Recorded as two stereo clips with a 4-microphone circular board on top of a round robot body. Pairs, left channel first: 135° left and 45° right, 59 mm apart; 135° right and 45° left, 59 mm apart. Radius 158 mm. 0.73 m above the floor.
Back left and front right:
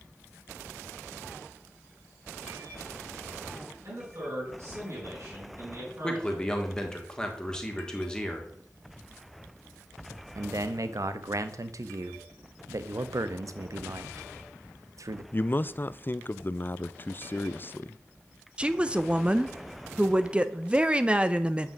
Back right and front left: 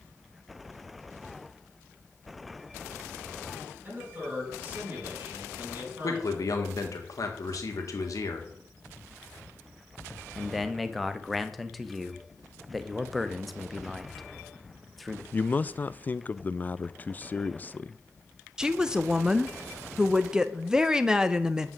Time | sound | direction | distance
3.8 | a man speaking | 10° right | 4.5 m
6.0 | a man speaking | 150° right | 1.9 m
10.3 | a man speaking | 45° right | 0.9 m
15.3 | a man speaking | 175° left | 0.5 m
18.6 | a woman speaking | 15° right | 0.8 m